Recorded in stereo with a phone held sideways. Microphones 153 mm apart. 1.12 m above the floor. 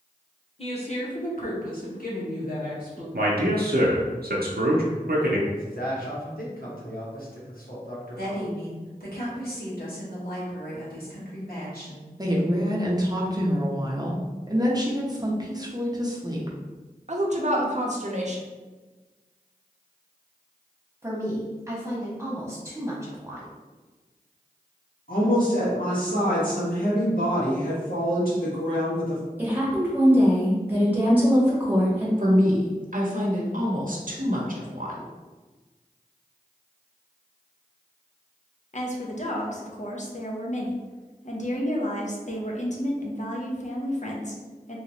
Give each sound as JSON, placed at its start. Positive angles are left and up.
{"t": 0.6, "sound": "a woman speaking", "side_deg": 40, "distance_m": 0.9}
{"t": 3.1, "sound": "a man speaking", "side_deg": -80, "distance_m": 0.5}
{"t": 5.5, "sound": "a man speaking", "side_deg": 70, "distance_m": 1.1}
{"t": 8.2, "sound": "a woman speaking", "side_deg": 80, "distance_m": 1.4}
{"t": 12.2, "sound": "a woman speaking", "side_deg": -25, "distance_m": 0.6}
{"t": 17.1, "sound": "a woman speaking", "side_deg": -50, "distance_m": 0.6}
{"t": 21.0, "sound": "a woman speaking", "side_deg": -15, "distance_m": 0.8}
{"t": 25.1, "sound": "a woman speaking", "side_deg": 65, "distance_m": 1.7}
{"t": 29.4, "sound": "a woman speaking", "side_deg": -15, "distance_m": 1.2}
{"t": 32.2, "sound": "a woman speaking", "side_deg": -60, "distance_m": 0.7}
{"t": 38.7, "sound": "a woman speaking", "side_deg": 50, "distance_m": 0.7}